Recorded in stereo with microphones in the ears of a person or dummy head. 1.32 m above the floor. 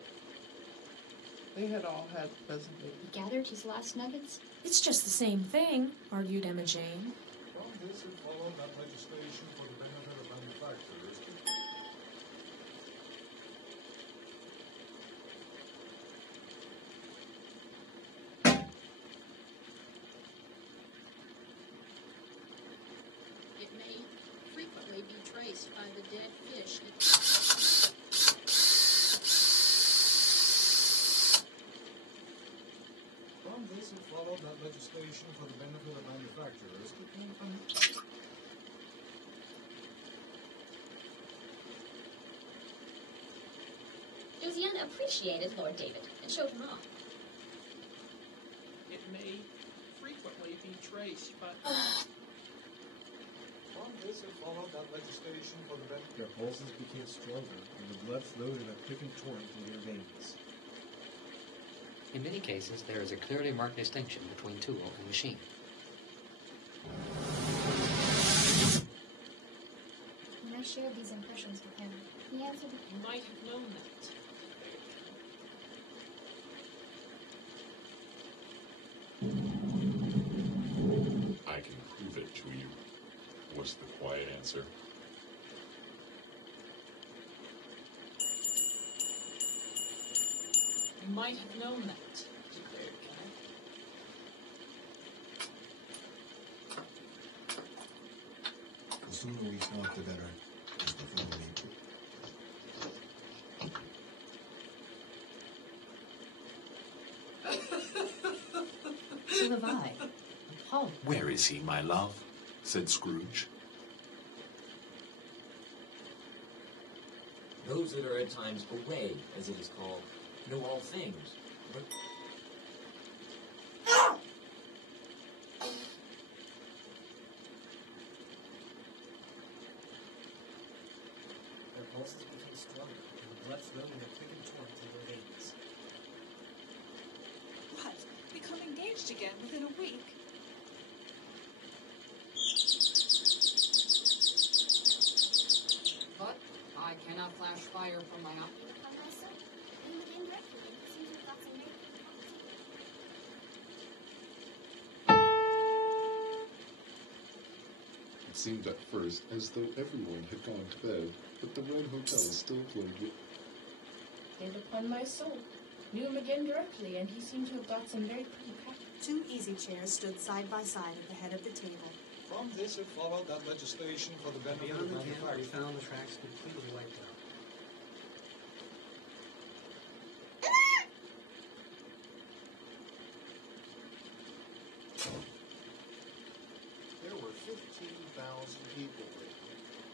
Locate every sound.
1.6 s a woman speaking: 10° left (ahead or behind), 1.1 m
3.0 s a woman speaking: 10° left (ahead or behind), 1.0 m
4.6 s a woman speaking: 55° right (ahead or behind), 0.5 m
7.5 s a man speaking: 55° right (ahead or behind), 1.1 m
11.5 s a clink: 30° right (ahead or behind), 0.8 m
18.4 s a thud: 10° left (ahead or behind), 0.8 m
23.6 s a woman speaking: 65° left (ahead or behind), 1.0 m
27.0 s a drill: 5° right (ahead or behind), 0.8 m
33.4 s a man speaking: 60° right (ahead or behind), 1.3 m
37.7 s a splash: 40° right (ahead or behind), 1.4 m
44.4 s a woman speaking: 20° right (ahead or behind), 1.0 m
48.9 s a woman speaking: 45° left (ahead or behind), 0.7 m
51.6 s breathing: 30° left (ahead or behind), 0.6 m
53.8 s a man speaking: 15° right (ahead or behind), 0.7 m
56.2 s a man speaking: 20° left (ahead or behind), 1.3 m
62.1 s a man speaking: 45° left (ahead or behind), 0.7 m
66.8 s an explosion: 45° right (ahead or behind), 0.7 m
70.4 s a woman speaking: 35° right (ahead or behind), 0.7 m
72.9 s a woman speaking: 35° left (ahead or behind), 0.8 m
79.2 s breathing: 55° right (ahead or behind), 1.3 m
81.5 s a man speaking: 30° right (ahead or behind), 1.0 m
88.2 s a bell: 40° left (ahead or behind), 0.7 m
91.0 s a woman speaking: 20° left (ahead or behind), 1.0 m
95.4 s chopping: 45° right (ahead or behind), 0.9 m
99.1 s a man speaking: 50° right (ahead or behind), 1.3 m
100.7 s a crack: 25° right (ahead or behind), 1.3 m
107.4 s a giggle: 40° left (ahead or behind), 1.3 m
109.3 s a woman speaking: 45° left (ahead or behind), 0.8 m
111.0 s a man speaking: 40° left (ahead or behind), 0.5 m
117.6 s a man speaking: 20° left (ahead or behind), 1.2 m
121.9 s a clink: 50° right (ahead or behind), 1.2 m
123.9 s a shout: 35° right (ahead or behind), 0.5 m
125.6 s a snare drum: 20° right (ahead or behind), 0.8 m
131.7 s a man speaking: 80° right, 0.9 m
137.7 s a woman speaking: 55° left (ahead or behind), 0.7 m
142.4 s a doorbell: 60° left (ahead or behind), 0.7 m
146.1 s a woman speaking: 65° right (ahead or behind), 1.1 m
148.6 s a woman speaking: 55° right (ahead or behind), 1.1 m
155.1 s a piano: 20° left (ahead or behind), 1.3 m
158.3 s a man speaking: 40° right (ahead or behind), 0.7 m
162.1 s cutlery clinking: 50° right (ahead or behind), 1.3 m
164.4 s a woman speaking: 35° right (ahead or behind), 1.1 m
169.0 s a woman speaking: 60° left (ahead or behind), 0.6 m
172.3 s a man speaking: 40° left (ahead or behind), 0.8 m
174.5 s a man speaking: 70° left (ahead or behind), 0.7 m
180.4 s a baby crying: 55° right (ahead or behind), 0.5 m
185.0 s a gunshot: 15° left (ahead or behind), 1.1 m
187.0 s a man speaking: 10° left (ahead or behind), 1.0 m